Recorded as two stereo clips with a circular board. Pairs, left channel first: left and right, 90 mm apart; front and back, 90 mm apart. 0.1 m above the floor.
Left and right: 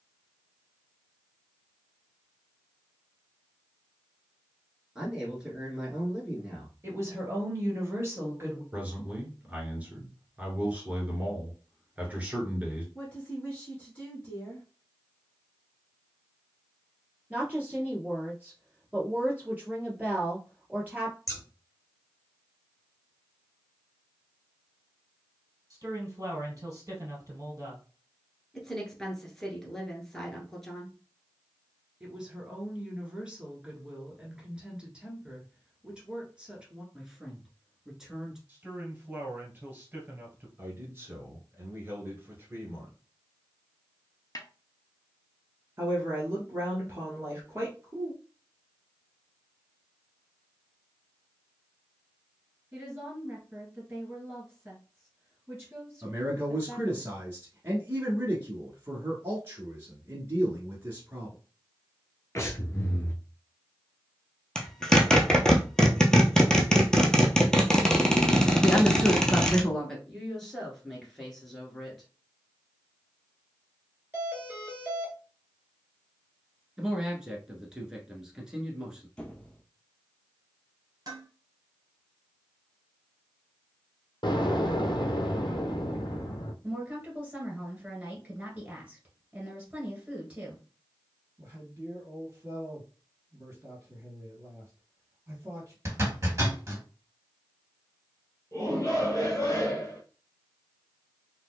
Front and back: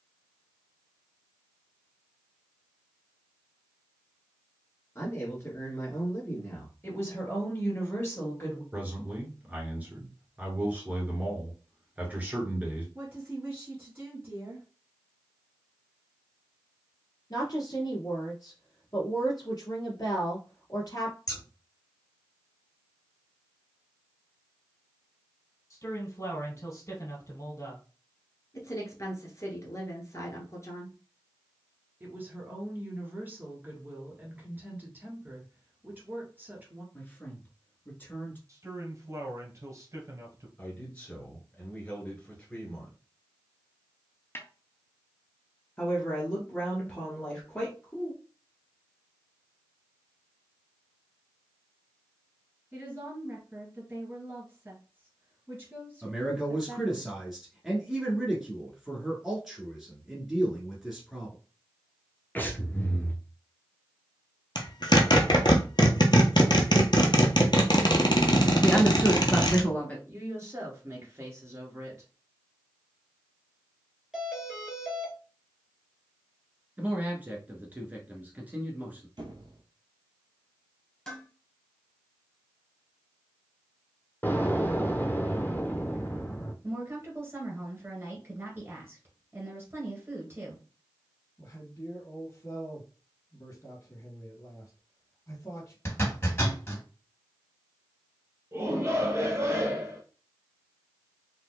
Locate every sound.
5.0 s a man speaking: 20° right, 2.0 m
6.8 s a woman speaking: 45° right, 2 m
8.7 s a man speaking: 140° right, 1.5 m
12.9 s a woman speaking: 145° left, 1.5 m
17.3 s a woman speaking: 25° right, 1.9 m
21.3 s scissors: 45° right, 1.7 m
25.7 s a man speaking: 50° right, 2 m
28.5 s a woman speaking: 10° left, 1.4 m
32.0 s a woman speaking: 155° right, 1.4 m
36.9 s a man speaking: 15° right, 1.2 m
38.5 s a man speaking: 150° right, 1.5 m
40.6 s a man speaking: 60° right, 1.7 m
44.4 s a snare drum: 55° left, 0.7 m
45.8 s a woman speaking: 60° right, 1.3 m
52.7 s a woman speaking: 140° right, 1.9 m
56.0 s a man speaking: 95° right, 1.1 m
62.4 s breathing: 55° left, 0.9 m
64.5 s a zipper: 10° left, 0.8 m
68.6 s a woman speaking: 25° left, 1.1 m
70.1 s a woman speaking: 175° left, 1.7 m
74.1 s a doorbell: 100° right, 1.7 m
76.8 s a man speaking: 160° right, 1.2 m
79.2 s a squeak: 165° left, 0.9 m
81.1 s dishes clattering: 80° right, 1.5 m
84.2 s an explosion: 65° left, 0.7 m
86.6 s a woman speaking: 150° right, 1.7 m
91.4 s a man speaking: 45° right, 2.5 m
95.8 s a zipper: 45° right, 2.5 m
98.5 s a shout: 130° left, 2.5 m